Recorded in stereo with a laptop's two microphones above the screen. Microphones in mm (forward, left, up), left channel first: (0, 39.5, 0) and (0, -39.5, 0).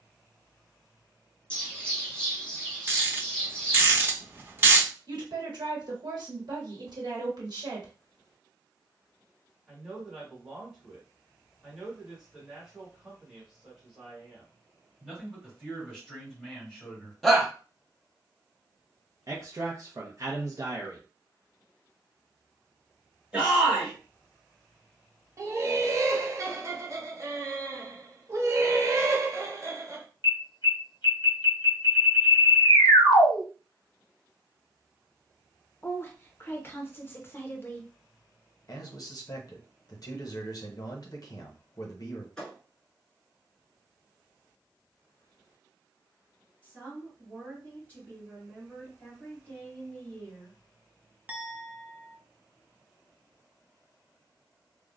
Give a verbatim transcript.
You'd better drive the horse and buggy into that open shed. I know that I belong to it. I know that it's the natural company of such as I am. Nothing but the fear of a strange man showed in her. Ah! Extracts from Adam's diary. Die! Oh, cried Constance excitedly. As was suspected, the two deserters had gone to the camp where the beaver... Some worthy to be remembered every day in the year.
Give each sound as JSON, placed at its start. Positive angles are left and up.
{"t": 1.5, "sound": "a bird", "side_deg": 15, "distance_m": 1.6}
{"t": 2.9, "sound": "a rattle", "side_deg": -30, "distance_m": 0.9}
{"t": 5.1, "sound": "a woman speaking", "side_deg": -60, "distance_m": 1.3}
{"t": 9.7, "sound": "a man speaking", "side_deg": -5, "distance_m": 1.4}
{"t": 15.0, "sound": "a man speaking", "side_deg": 5, "distance_m": 2.0}
{"t": 17.2, "sound": "a shout", "side_deg": 0, "distance_m": 1.4}
{"t": 19.3, "sound": "a man speaking", "side_deg": -40, "distance_m": 0.7}
{"t": 23.3, "sound": "a shout", "side_deg": -10, "distance_m": 1.4}
{"t": 25.4, "sound": "laughter", "side_deg": -40, "distance_m": 1.1}
{"t": 30.2, "sound": "an alarm", "side_deg": 70, "distance_m": 0.9}
{"t": 35.8, "sound": "a woman speaking", "side_deg": 30, "distance_m": 0.7}
{"t": 38.7, "sound": "a man speaking", "side_deg": 50, "distance_m": 0.8}
{"t": 42.4, "sound": "a thud", "side_deg": 5, "distance_m": 1.6}
{"t": 46.6, "sound": "a woman speaking", "side_deg": 20, "distance_m": 1.7}
{"t": 51.3, "sound": "a clink", "side_deg": -20, "distance_m": 0.5}